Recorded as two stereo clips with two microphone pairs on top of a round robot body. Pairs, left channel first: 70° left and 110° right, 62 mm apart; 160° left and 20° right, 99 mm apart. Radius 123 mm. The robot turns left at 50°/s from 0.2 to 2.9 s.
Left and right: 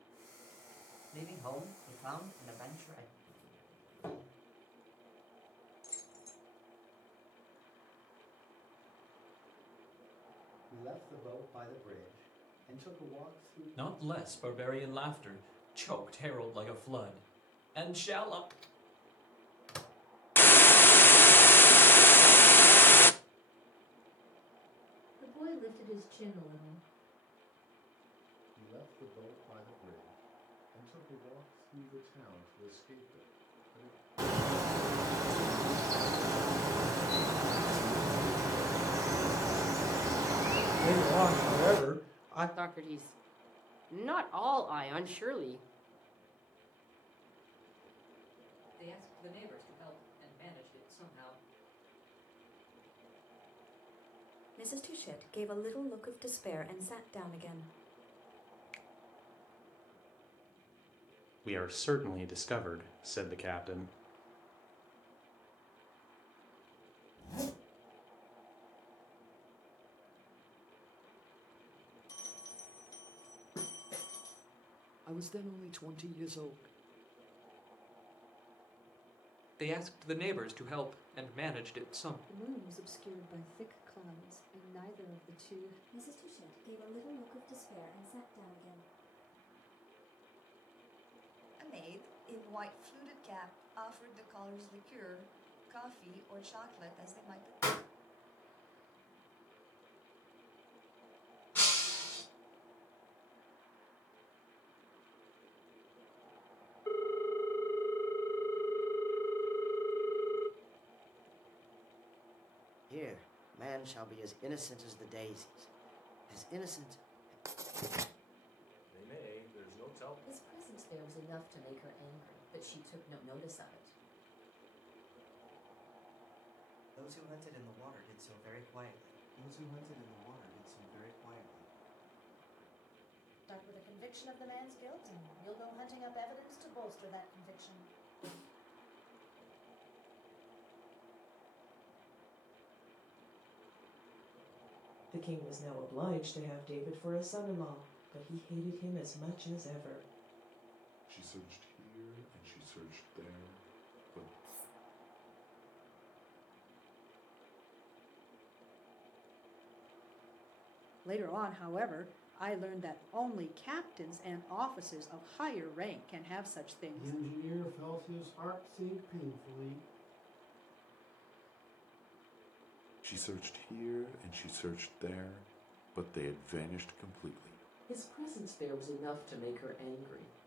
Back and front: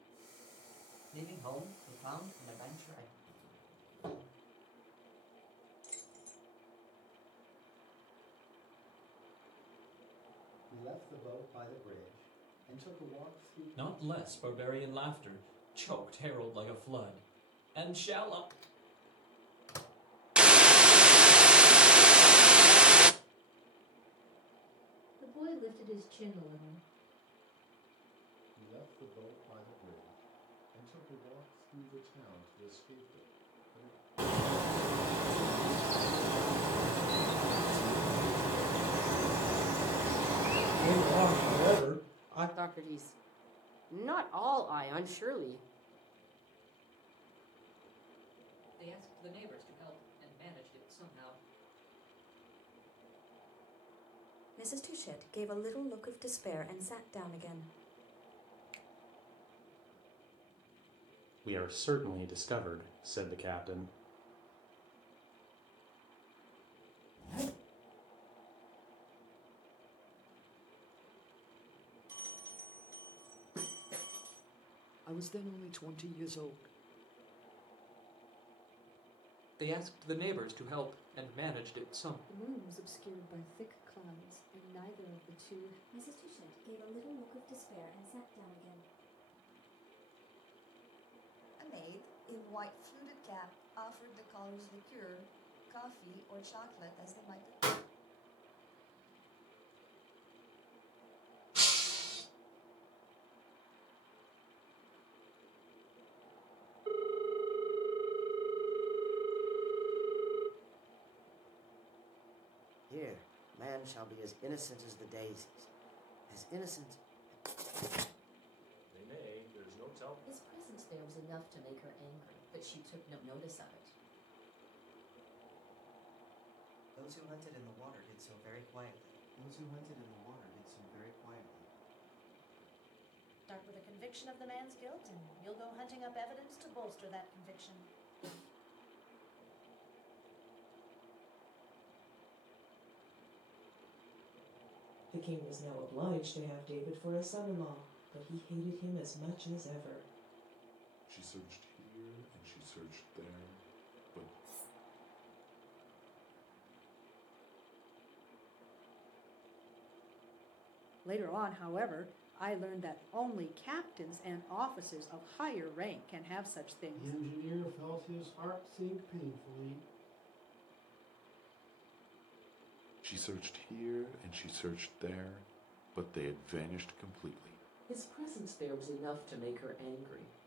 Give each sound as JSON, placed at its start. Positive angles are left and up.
{"t": 1.1, "sound": "a man speaking", "azimuth_deg": 15, "distance_m": 3.0}
{"t": 3.3, "sound": "a doorbell", "azimuth_deg": 20, "distance_m": 3.0}
{"t": 5.8, "sound": "keys jangling", "azimuth_deg": 85, "distance_m": 2.0}
{"t": 10.7, "sound": "a man speaking", "azimuth_deg": -45, "distance_m": 3.0}
{"t": 13.8, "sound": "a man speaking", "azimuth_deg": -15, "distance_m": 2.5}
{"t": 18.5, "sound": "a microwave", "azimuth_deg": 160, "distance_m": 1.5}
{"t": 20.4, "sound": "a hiss", "azimuth_deg": 75, "distance_m": 0.6}
{"t": 25.2, "sound": "a woman speaking", "azimuth_deg": 20, "distance_m": 4.5}
{"t": 28.6, "sound": "a man speaking", "azimuth_deg": -50, "distance_m": 2.5}
{"t": 34.2, "sound": "a bird", "azimuth_deg": -85, "distance_m": 2.5}
{"t": 40.8, "sound": "a woman speaking", "azimuth_deg": -30, "distance_m": 1.6}
{"t": 42.6, "sound": "a man speaking", "azimuth_deg": -70, "distance_m": 1.0}
{"t": 48.8, "sound": "a man speaking", "azimuth_deg": 15, "distance_m": 4.5}
{"t": 54.6, "sound": "a woman speaking", "azimuth_deg": 130, "distance_m": 1.3}
{"t": 58.7, "sound": "a finger snap", "azimuth_deg": -5, "distance_m": 0.9}
{"t": 61.5, "sound": "a man speaking", "azimuth_deg": -25, "distance_m": 1.0}
{"t": 67.2, "sound": "a zipper", "azimuth_deg": 85, "distance_m": 1.9}
{"t": 72.1, "sound": "a bell", "azimuth_deg": 45, "distance_m": 0.9}
{"t": 75.1, "sound": "a man speaking", "azimuth_deg": -150, "distance_m": 0.9}
{"t": 79.6, "sound": "a man speaking", "azimuth_deg": -45, "distance_m": 1.4}
{"t": 82.3, "sound": "a woman speaking", "azimuth_deg": 155, "distance_m": 1.4}
{"t": 85.9, "sound": "a woman speaking", "azimuth_deg": 30, "distance_m": 4.0}
{"t": 91.6, "sound": "a woman speaking", "azimuth_deg": -175, "distance_m": 1.7}
{"t": 97.6, "sound": "a pop", "azimuth_deg": 25, "distance_m": 4.0}
{"t": 101.5, "sound": "breaking glass", "azimuth_deg": 10, "distance_m": 5.0}
{"t": 106.9, "sound": "a ringtone", "azimuth_deg": 30, "distance_m": 0.8}
{"t": 112.9, "sound": "a man speaking", "azimuth_deg": -65, "distance_m": 1.0}
{"t": 117.5, "sound": "writing", "azimuth_deg": -90, "distance_m": 0.8}
{"t": 118.9, "sound": "a man speaking", "azimuth_deg": 30, "distance_m": 2.0}
{"t": 120.3, "sound": "a woman speaking", "azimuth_deg": 35, "distance_m": 2.5}
{"t": 127.0, "sound": "a man speaking", "azimuth_deg": -80, "distance_m": 2.5}
{"t": 129.4, "sound": "a man speaking", "azimuth_deg": 30, "distance_m": 4.5}
{"t": 133.5, "sound": "a woman speaking", "azimuth_deg": 75, "distance_m": 2.0}
{"t": 138.2, "sound": "a snare drum", "azimuth_deg": 15, "distance_m": 4.5}
{"t": 145.1, "sound": "a woman speaking", "azimuth_deg": 0, "distance_m": 1.8}
{"t": 151.1, "sound": "a man speaking", "azimuth_deg": -80, "distance_m": 1.7}
{"t": 154.4, "sound": "cutlery clinking", "azimuth_deg": -45, "distance_m": 3.0}
{"t": 161.1, "sound": "a woman speaking", "azimuth_deg": -105, "distance_m": 1.2}
{"t": 166.9, "sound": "a man speaking", "azimuth_deg": 25, "distance_m": 4.5}
{"t": 173.0, "sound": "a man speaking", "azimuth_deg": 65, "distance_m": 0.9}
{"t": 177.9, "sound": "a woman speaking", "azimuth_deg": 45, "distance_m": 1.7}